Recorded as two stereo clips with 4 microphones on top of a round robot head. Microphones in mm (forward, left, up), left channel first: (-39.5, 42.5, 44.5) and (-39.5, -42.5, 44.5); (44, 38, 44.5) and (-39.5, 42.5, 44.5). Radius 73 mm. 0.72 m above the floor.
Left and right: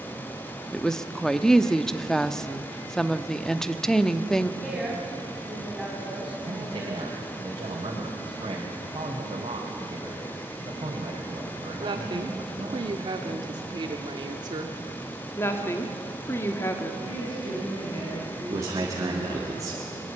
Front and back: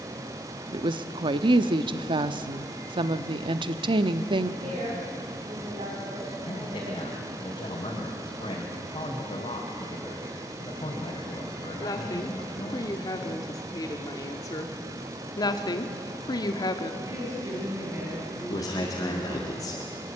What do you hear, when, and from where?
0.7 s a woman speaking: 175° left, 1.1 m
4.6 s a woman speaking: 175° right, 4.5 m
6.4 s a man speaking: 45° right, 3.5 m
11.8 s a woman speaking: 55° right, 1.4 m
15.4 s a woman speaking: 25° left, 1.8 m
17.0 s a woman speaking: 120° left, 6 m
18.5 s a man speaking: 45° right, 2 m